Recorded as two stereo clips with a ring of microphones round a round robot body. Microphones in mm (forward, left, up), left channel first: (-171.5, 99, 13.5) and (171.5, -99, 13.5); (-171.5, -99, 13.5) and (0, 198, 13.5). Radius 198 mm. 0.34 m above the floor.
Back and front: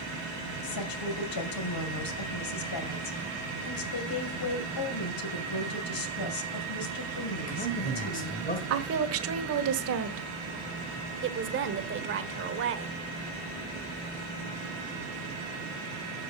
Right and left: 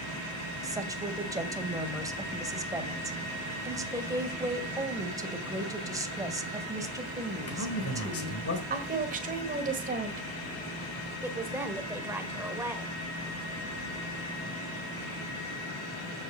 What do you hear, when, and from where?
0.6 s a woman speaking: 140° left, 2 m
7.3 s a man speaking: 145° right, 1.7 m
8.7 s a woman speaking: 5° left, 1.3 m
11.2 s a woman speaking: 15° right, 1.1 m